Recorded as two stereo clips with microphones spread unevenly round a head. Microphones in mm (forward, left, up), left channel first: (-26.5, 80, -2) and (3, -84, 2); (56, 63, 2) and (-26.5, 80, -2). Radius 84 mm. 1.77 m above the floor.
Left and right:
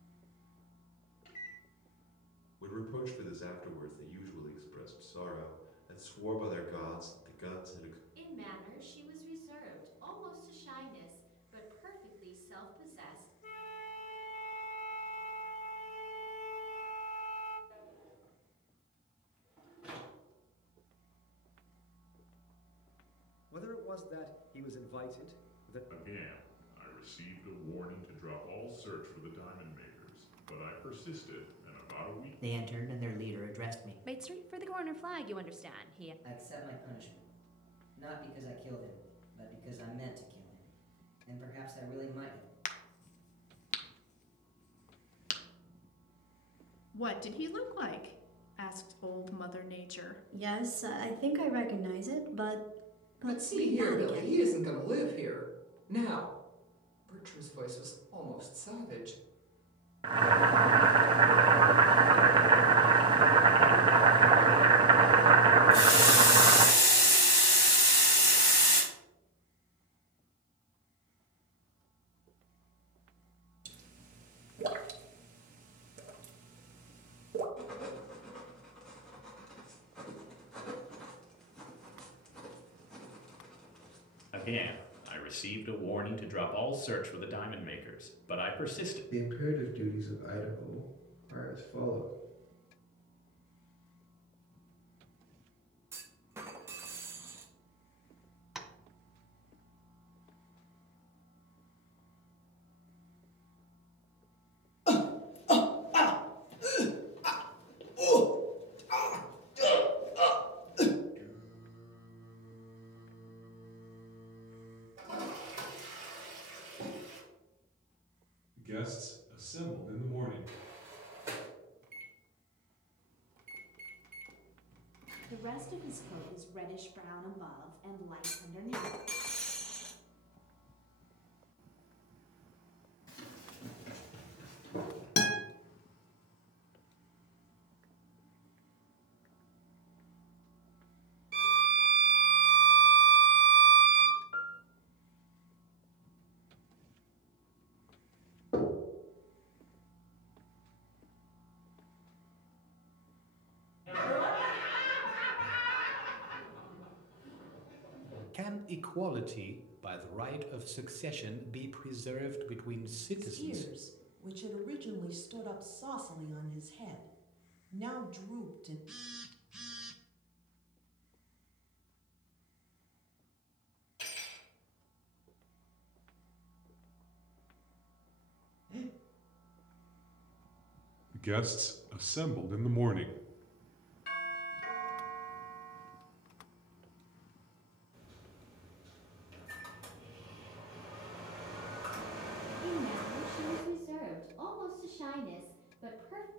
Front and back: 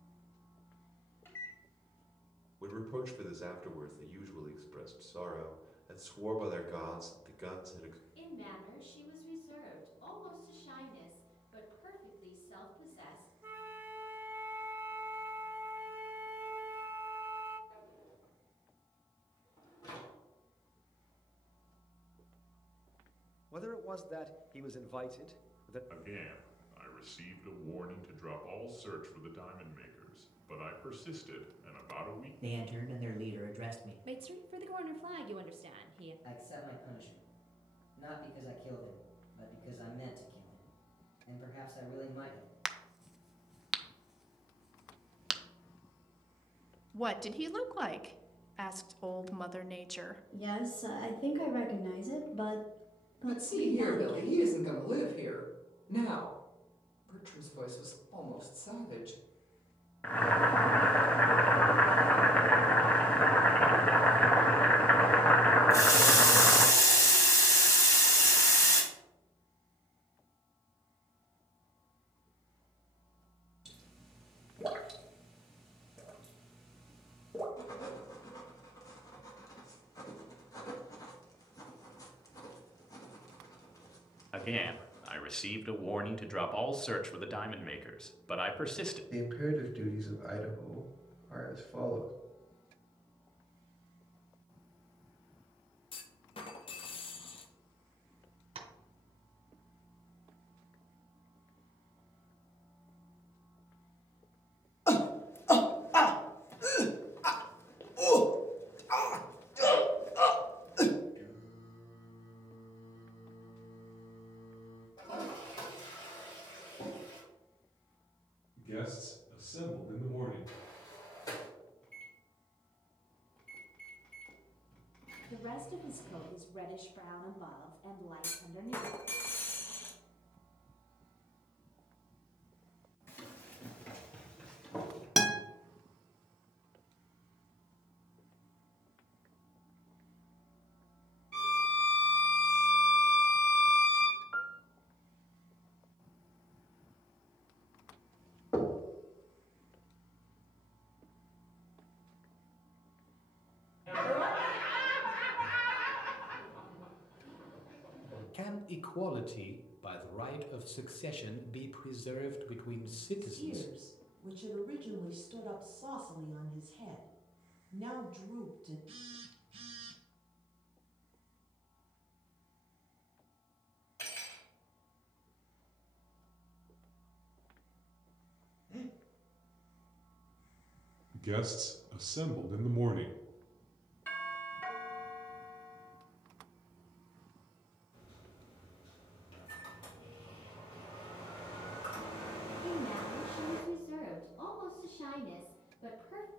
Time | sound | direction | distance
1.2 | a microwave | 50° left | 3.5 m
2.6 | a man speaking | 85° left | 1.2 m
8.2 | a woman speaking | 40° right | 2.5 m
13.4 | a flute | 115° left | 0.6 m
17.7 | a drawer | straight ahead | 2 m
23.5 | a man speaking | 70° left | 0.7 m
25.9 | a man speaking | 75° left | 1.9 m
32.4 | a man speaking | 150° right | 1.2 m
34.0 | a woman speaking | 165° right | 0.6 m
36.2 | a man speaking | 25° right | 1.7 m
42.6 | a crack | 80° left | 0.5 m
46.9 | a woman speaking | 75° left | 0.6 m
50.3 | a woman speaking | 70° right | 1.2 m
53.2 | a woman speaking | 30° right | 3 m
60.0 | boiling | 60° right | 0.7 m
65.7 | a running tap | 35° left | 3.5 m
73.7 | a pop | 105° right | 0.9 m
77.6 | writing | 15° left | 1.5 m
84.3 | a man speaking | 65° left | 0.9 m
89.1 | a man speaking | 75° left | 2 m
95.9 | a clunk | 5° right | 0.7 m
98.5 | tapping | 170° right | 0.7 m
104.9 | a shout | 45° left | 1.1 m
111.2 | singing | 25° left | 3 m
115.0 | a toilet flushing | 40° right | 2.5 m
118.6 | a man speaking | 40° right | 2.5 m
120.5 | a sliding door | 15° right | 1.9 m
121.8 | a microwave | 90° right | 1.1 m
125.3 | a woman speaking | 30° right | 1.9 m
128.2 | a clunk | 20° left | 0.7 m
133.1 | running footsteps | 35° left | 2.5 m
135.2 | a guitar | 80° left | 1.0 m
141.3 | a violin | 85° right | 1.4 m
144.3 | a piano | 65° left | 0.8 m
148.5 | knocking | 45° left | 1.7 m
153.9 | laughter | 50° left | 1.5 m
158.3 | a man speaking | 25° right | 0.7 m
163.1 | a woman speaking | 140° right | 1.3 m
168.9 | a phone buzzing | 165° right | 0.8 m
174.0 | cutlery clinking | 40° left | 3.5 m
178.7 | breathing | 35° right | 1.2 m
181.1 | a man speaking | 160° right | 0.6 m
184.1 | a doorbell | 55° left | 2.5 m
187.9 | a microwave | 15° right | 2.5 m
192.6 | a woman speaking | 25° right | 1.5 m